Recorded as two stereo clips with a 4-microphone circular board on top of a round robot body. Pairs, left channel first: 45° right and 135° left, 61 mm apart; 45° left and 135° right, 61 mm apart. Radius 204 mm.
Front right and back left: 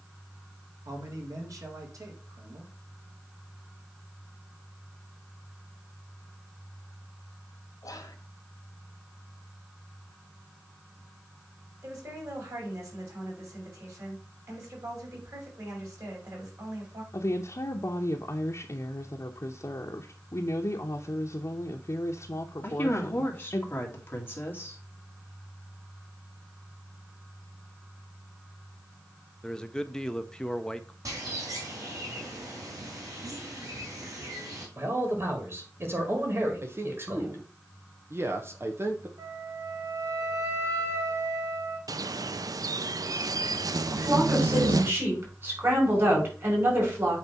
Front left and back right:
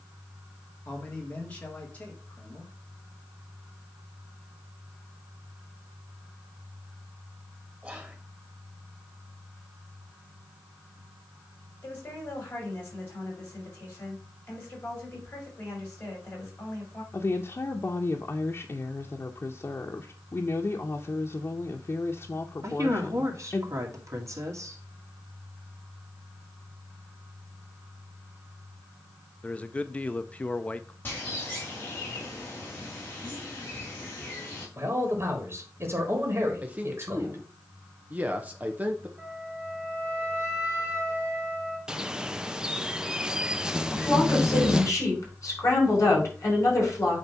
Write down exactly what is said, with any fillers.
How many men shall I take, Colonel? There was very little heartiness in the tone of this invitation, and Mister Balderby perfectly understood that it was only a form. Of the entire body of Irish airs that are preserved, we know the authors of only a very small proportion. I hear a horse, cried the princess. There is a good deal of pure white. By all the powers, it's our own Harry, I think he exclaimed. Too. Yes, I think that... A flock of citizen sheep scrambled out, and another flock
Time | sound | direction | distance
0.8 | a man speaking | 110° left | 2.5 m
7.8 | whispering | 70° right | 2 m
11.8 | a woman speaking | 100° left | 5.5 m
17.1 | a woman speaking | 5° right | 0.8 m
22.6 | a woman speaking | 100° right | 2.5 m
29.4 | a man speaking | 20° left | 0.9 m
31.1 | a bird | 105° left | 3.5 m
34.8 | a man speaking | straight behind | 2 m
36.6 | a man speaking | 165° left | 1.3 m
39.2 | a flute | 160° left | 0.7 m
41.9 | a bird | 145° left | 0.6 m
43.9 | a woman speaking | 85° left | 5 m